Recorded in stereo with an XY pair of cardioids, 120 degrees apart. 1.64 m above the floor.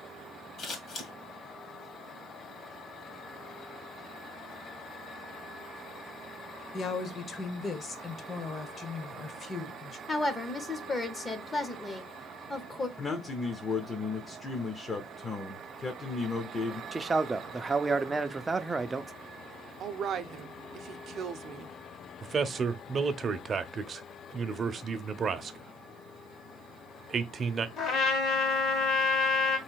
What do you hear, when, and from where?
0.6 s scissors: 50° left, 1.8 m
6.7 s a woman speaking: 35° left, 1.1 m
10.1 s a woman speaking: 25° left, 0.9 m
13.0 s a man speaking: 30° left, 0.9 m
16.9 s a man speaking: 20° right, 0.5 m
19.8 s a woman speaking: 55° right, 0.7 m
22.2 s a man speaking: 35° right, 0.7 m
27.8 s a trumpet: 60° left, 1.8 m